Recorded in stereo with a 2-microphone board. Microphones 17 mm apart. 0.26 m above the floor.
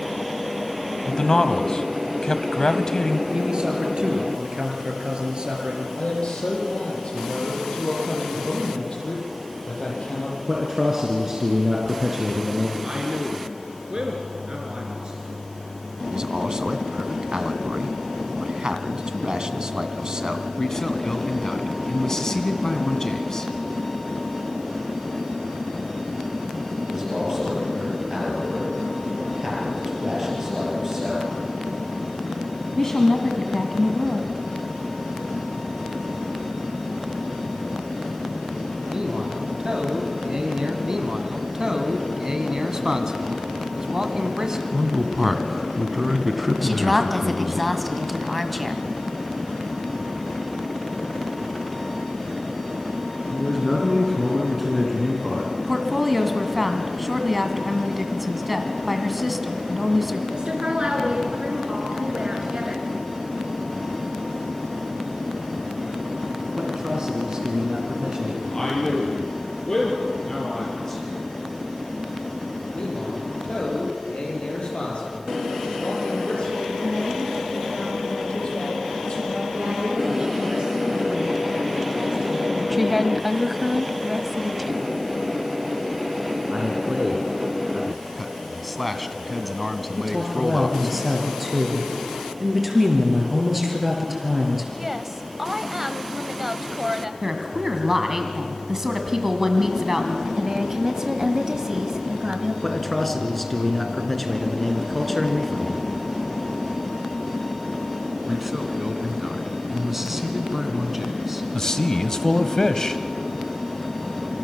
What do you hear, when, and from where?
1.1 s a man speaking: 40° left (ahead or behind), 1.7 m
3.3 s a man speaking: 55° right (ahead or behind), 5 m
6.0 s a man speaking: 75° left (ahead or behind), 8 m
10.5 s a man speaking: 20° right (ahead or behind), 3 m
12.8 s a man speaking: 40° right (ahead or behind), 3 m
16.1 s a man speaking: 40° right (ahead or behind), 1.8 m
20.6 s a man speaking: 35° left (ahead or behind), 2 m
26.9 s a man speaking: 20° right (ahead or behind), 7 m
32.8 s a woman speaking: 30° left (ahead or behind), 1.9 m
38.9 s a man speaking: 40° right (ahead or behind), 2 m
40.8 s a man speaking: 40° right (ahead or behind), 2.5 m
44.7 s a man speaking: 10° right (ahead or behind), 1.9 m
46.6 s a woman speaking: 5° left (ahead or behind), 2 m
53.3 s a man speaking: centre (ahead or behind), 3 m
55.6 s a woman speaking: 10° right (ahead or behind), 2.5 m
60.3 s a woman speaking: 50° right (ahead or behind), 3.5 m
66.6 s a man speaking: 45° right (ahead or behind), 2.5 m
68.5 s a man speaking: 30° left (ahead or behind), 4.5 m
72.7 s a man speaking: 80° left, 7.5 m
76.8 s a woman speaking: 70° left (ahead or behind), 8 m
79.5 s a woman speaking: 55° right (ahead or behind), 8 m
82.7 s a woman speaking: 5° right (ahead or behind), 1.1 m
86.5 s a man speaking: 25° right (ahead or behind), 2.5 m
88.2 s a man speaking: 5° left (ahead or behind), 1.7 m
90.0 s a woman speaking: 15° right (ahead or behind), 5 m
94.7 s a woman speaking: 15° right (ahead or behind), 1.4 m
97.2 s a woman speaking: 20° right (ahead or behind), 2.5 m
100.2 s a woman speaking: 35° right (ahead or behind), 1.6 m
102.6 s a man speaking: 15° left (ahead or behind), 3 m
108.3 s a man speaking: 20° right (ahead or behind), 3 m
111.5 s a man speaking: 35° left (ahead or behind), 1.1 m